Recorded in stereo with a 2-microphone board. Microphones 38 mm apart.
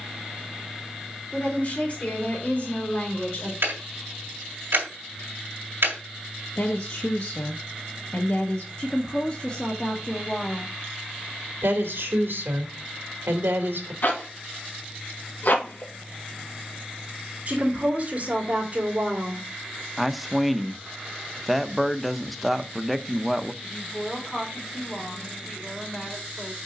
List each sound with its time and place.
1.3 s a woman speaking: 50° left (ahead or behind), 4 m
3.6 s ticking: 75° right (ahead or behind), 2.5 m
6.6 s a woman speaking: 55° left (ahead or behind), 1.2 m
8.8 s a woman speaking: 35° left (ahead or behind), 1.3 m
11.6 s a woman speaking: 85° right, 2 m
14.0 s a zipper: 60° left (ahead or behind), 1.6 m
17.5 s a woman speaking: 35° right (ahead or behind), 2.5 m
20.0 s a man speaking: 5° right (ahead or behind), 0.7 m
23.6 s a woman speaking: 10° left (ahead or behind), 3 m